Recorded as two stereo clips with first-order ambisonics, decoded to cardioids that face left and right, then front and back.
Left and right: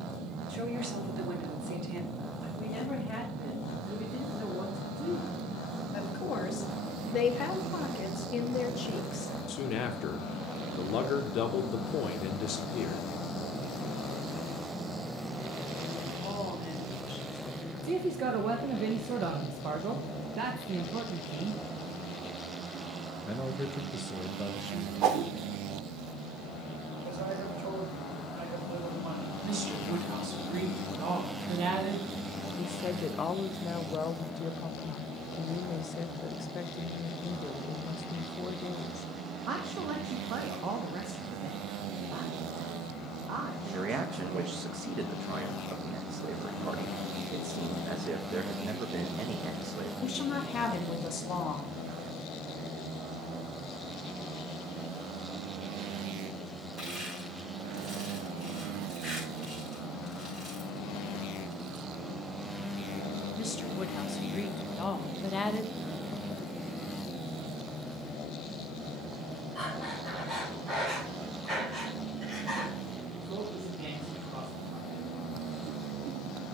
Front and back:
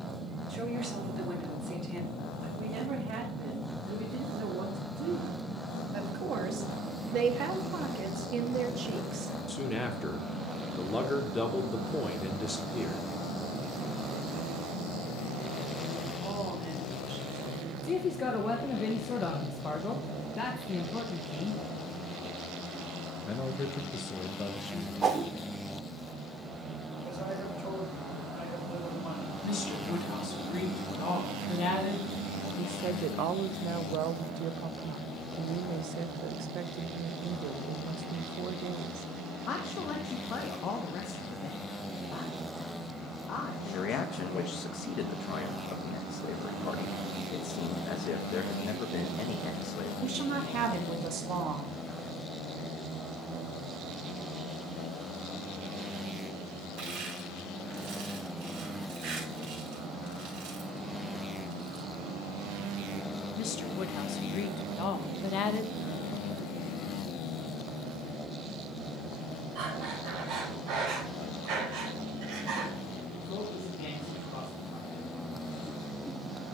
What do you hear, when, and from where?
0.5 s a woman speaking: 110° right, 3 m
2.6 s a woman speaking: 170° right, 2.5 m
5.9 s a woman speaking: 145° left, 1.5 m
9.5 s a man speaking: 75° left, 1.0 m
16.2 s a woman speaking: 175° left, 2.5 m
17.8 s a man speaking: 65° right, 0.9 m
23.2 s a man speaking: 5° left, 0.7 m
25.0 s a whoosh: 115° right, 0.8 m
27.0 s a man speaking: 105° right, 5 m
29.4 s a woman speaking: 50° right, 2.5 m
32.6 s a woman speaking: 150° left, 0.5 m
39.5 s a woman speaking: 55° right, 1.2 m
43.6 s a man speaking: 40° right, 1.0 m
50.0 s a woman speaking: 145° left, 1.5 m
56.8 s crushing: 160° right, 6 m
63.4 s a woman speaking: 25° left, 0.8 m
69.5 s breathing: 160° right, 4.5 m
73.2 s a man speaking: 40° right, 2 m